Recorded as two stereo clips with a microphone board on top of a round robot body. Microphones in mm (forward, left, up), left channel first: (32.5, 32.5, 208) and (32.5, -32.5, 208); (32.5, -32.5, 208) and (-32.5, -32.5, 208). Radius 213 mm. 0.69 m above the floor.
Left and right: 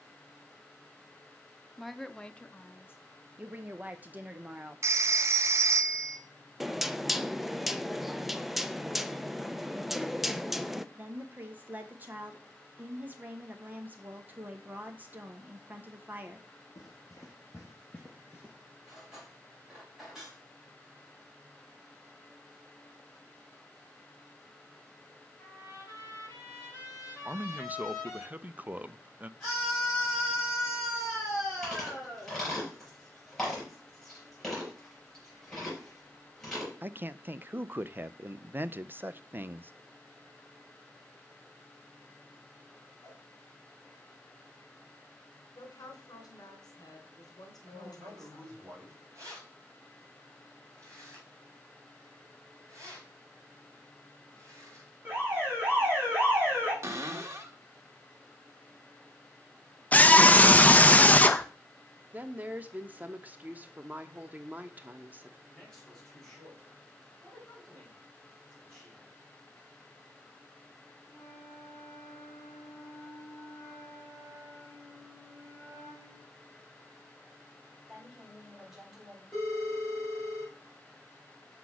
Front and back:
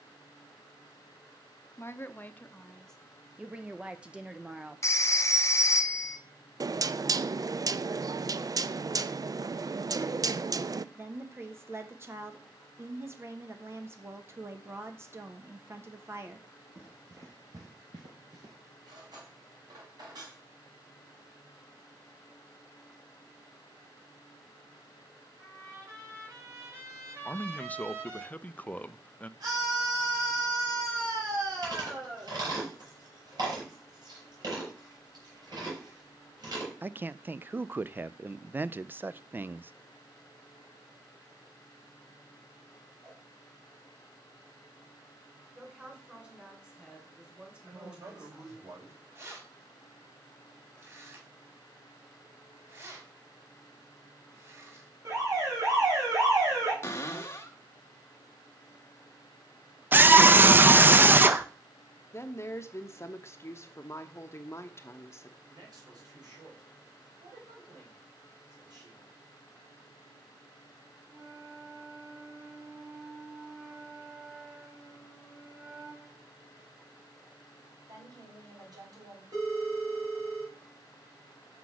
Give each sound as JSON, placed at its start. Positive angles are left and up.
{"t": 1.8, "sound": "a woman speaking", "azimuth_deg": -5, "distance_m": 1.1}
{"t": 3.4, "sound": "a woman speaking", "azimuth_deg": -120, "distance_m": 1.0}
{"t": 4.8, "sound": "a phone ringing", "azimuth_deg": -45, "distance_m": 0.5}
{"t": 6.6, "sound": "knocking", "azimuth_deg": -175, "distance_m": 0.6}
{"t": 10.9, "sound": "a woman speaking", "azimuth_deg": -140, "distance_m": 1.5}
{"t": 16.8, "sound": "running footsteps", "azimuth_deg": 125, "distance_m": 1.3}
{"t": 18.9, "sound": "cutlery clinking", "azimuth_deg": -170, "distance_m": 4.5}
{"t": 25.4, "sound": "a trumpet", "azimuth_deg": 140, "distance_m": 4.0}
{"t": 27.2, "sound": "a man speaking", "azimuth_deg": -50, "distance_m": 0.7}
{"t": 29.4, "sound": "a scream", "azimuth_deg": 170, "distance_m": 3.5}
{"t": 31.6, "sound": "chewing", "azimuth_deg": 175, "distance_m": 6.0}
{"t": 36.8, "sound": "a man speaking", "azimuth_deg": -130, "distance_m": 0.6}
{"t": 43.0, "sound": "a whoosh", "azimuth_deg": 130, "distance_m": 2.5}
{"t": 45.5, "sound": "a woman speaking", "azimuth_deg": 110, "distance_m": 3.0}
{"t": 47.6, "sound": "a man speaking", "azimuth_deg": -140, "distance_m": 4.5}
{"t": 49.1, "sound": "keys jangling", "azimuth_deg": -130, "distance_m": 5.0}
{"t": 55.0, "sound": "an alarm", "azimuth_deg": -150, "distance_m": 4.5}
{"t": 56.8, "sound": "a cupboard door", "azimuth_deg": -50, "distance_m": 1.6}
{"t": 59.9, "sound": "a scream", "azimuth_deg": 140, "distance_m": 1.0}
{"t": 62.1, "sound": "a woman speaking", "azimuth_deg": -35, "distance_m": 1.2}
{"t": 65.5, "sound": "a man speaking", "azimuth_deg": 170, "distance_m": 5.0}
{"t": 71.1, "sound": "a flute", "azimuth_deg": 130, "distance_m": 3.5}
{"t": 77.9, "sound": "a woman speaking", "azimuth_deg": -175, "distance_m": 3.5}
{"t": 79.3, "sound": "a phone ringing", "azimuth_deg": 170, "distance_m": 4.0}